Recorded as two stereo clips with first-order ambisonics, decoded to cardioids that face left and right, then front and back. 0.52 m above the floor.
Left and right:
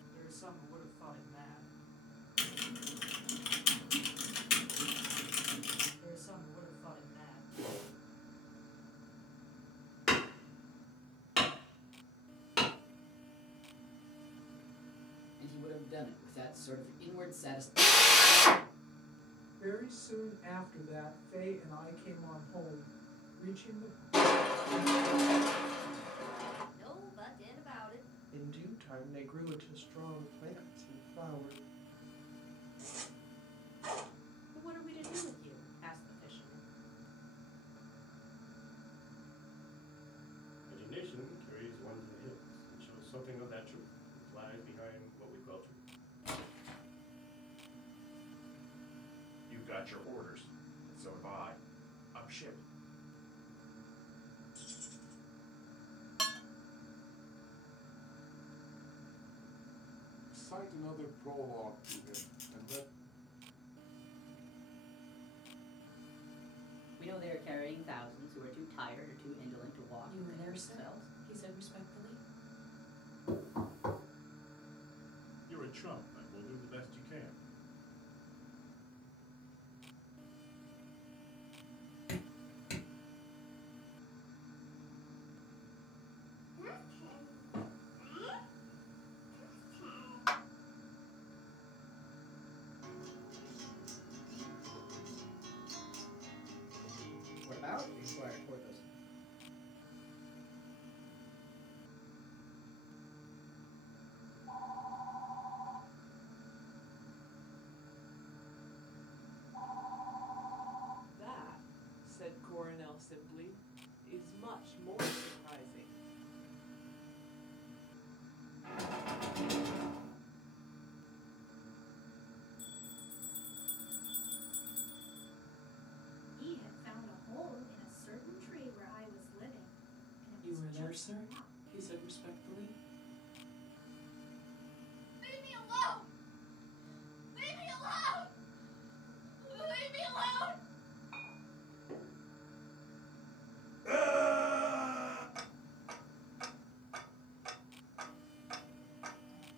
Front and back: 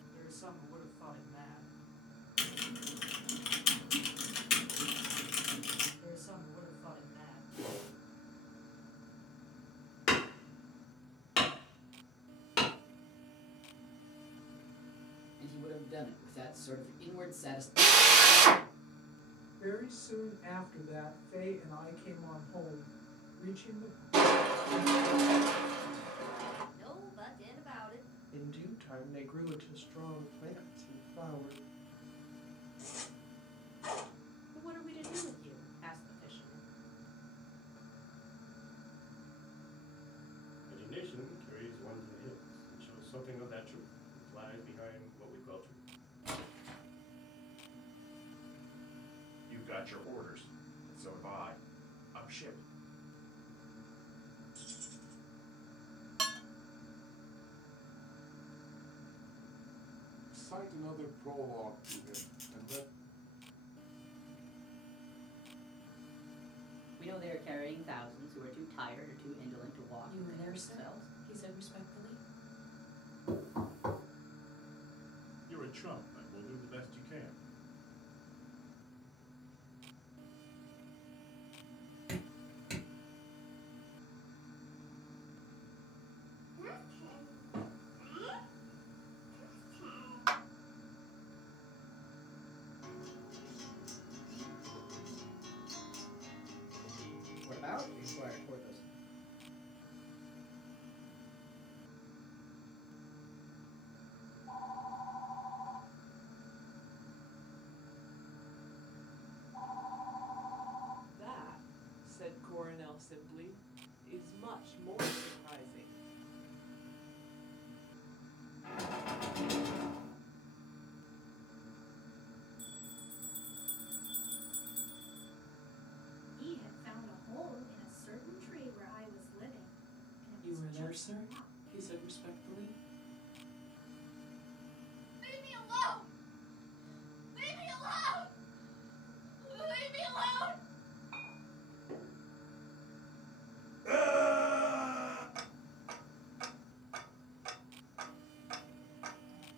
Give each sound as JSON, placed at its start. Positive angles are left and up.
{"t": 0.1, "sound": "a man speaking", "azimuth_deg": 180, "distance_m": 1.1}
{"t": 2.4, "sound": "typing on a keyboard", "azimuth_deg": 50, "distance_m": 0.6}
{"t": 6.0, "sound": "a man speaking", "azimuth_deg": -165, "distance_m": 1.3}
{"t": 7.5, "sound": "a whoosh", "azimuth_deg": -45, "distance_m": 1.7}
{"t": 10.1, "sound": "hammering", "azimuth_deg": 20, "distance_m": 1.4}
{"t": 15.4, "sound": "a man speaking", "azimuth_deg": 60, "distance_m": 1.0}
{"t": 17.8, "sound": "a drill", "azimuth_deg": 155, "distance_m": 0.7}
{"t": 19.6, "sound": "a woman speaking", "azimuth_deg": 5, "distance_m": 1.6}
{"t": 24.1, "sound": "crushing", "azimuth_deg": 155, "distance_m": 0.6}
{"t": 26.7, "sound": "a woman speaking", "azimuth_deg": 110, "distance_m": 0.6}
{"t": 28.3, "sound": "a woman speaking", "azimuth_deg": -95, "distance_m": 0.7}
{"t": 32.8, "sound": "a zipper", "azimuth_deg": -50, "distance_m": 0.9}
{"t": 34.5, "sound": "a woman speaking", "azimuth_deg": 75, "distance_m": 0.8}
{"t": 40.7, "sound": "a man speaking", "azimuth_deg": 60, "distance_m": 1.0}
{"t": 46.2, "sound": "a splash", "azimuth_deg": 110, "distance_m": 1.8}
{"t": 49.5, "sound": "a man speaking", "azimuth_deg": 180, "distance_m": 1.3}
{"t": 54.5, "sound": "keys jangling", "azimuth_deg": 150, "distance_m": 0.9}
{"t": 56.2, "sound": "dishes clattering", "azimuth_deg": 165, "distance_m": 0.6}
{"t": 60.3, "sound": "a man speaking", "azimuth_deg": 155, "distance_m": 0.9}
{"t": 61.8, "sound": "a camera shutter", "azimuth_deg": 75, "distance_m": 0.8}
{"t": 67.0, "sound": "a man speaking", "azimuth_deg": 125, "distance_m": 0.7}
{"t": 70.1, "sound": "a woman speaking", "azimuth_deg": -80, "distance_m": 0.8}
{"t": 73.3, "sound": "knocking", "azimuth_deg": 125, "distance_m": 1.8}
{"t": 75.5, "sound": "a man speaking", "azimuth_deg": 105, "distance_m": 1.0}
{"t": 82.1, "sound": "dripping", "azimuth_deg": 110, "distance_m": 1.6}
{"t": 86.6, "sound": "a child speaking", "azimuth_deg": 140, "distance_m": 1.3}
{"t": 90.3, "sound": "a clap", "azimuth_deg": 170, "distance_m": 1.3}
{"t": 92.8, "sound": "a guitar", "azimuth_deg": -75, "distance_m": 0.9}
{"t": 97.5, "sound": "a man speaking", "azimuth_deg": 55, "distance_m": 0.9}
{"t": 104.3, "sound": "a phone ringing", "azimuth_deg": 50, "distance_m": 0.8}
{"t": 111.1, "sound": "a woman speaking", "azimuth_deg": -170, "distance_m": 0.8}
{"t": 115.0, "sound": "a snare drum", "azimuth_deg": 150, "distance_m": 1.6}
{"t": 118.6, "sound": "knocking", "azimuth_deg": -10, "distance_m": 1.5}
{"t": 122.6, "sound": "a bell", "azimuth_deg": 70, "distance_m": 1.6}
{"t": 126.4, "sound": "a woman speaking", "azimuth_deg": 120, "distance_m": 1.9}
{"t": 130.4, "sound": "a woman speaking", "azimuth_deg": 155, "distance_m": 1.3}
{"t": 135.2, "sound": "a shout", "azimuth_deg": 110, "distance_m": 1.9}
{"t": 141.1, "sound": "a clink", "azimuth_deg": 180, "distance_m": 1.0}
{"t": 143.8, "sound": "a shout", "azimuth_deg": 155, "distance_m": 1.5}
{"t": 145.3, "sound": "ticking", "azimuth_deg": -160, "distance_m": 0.6}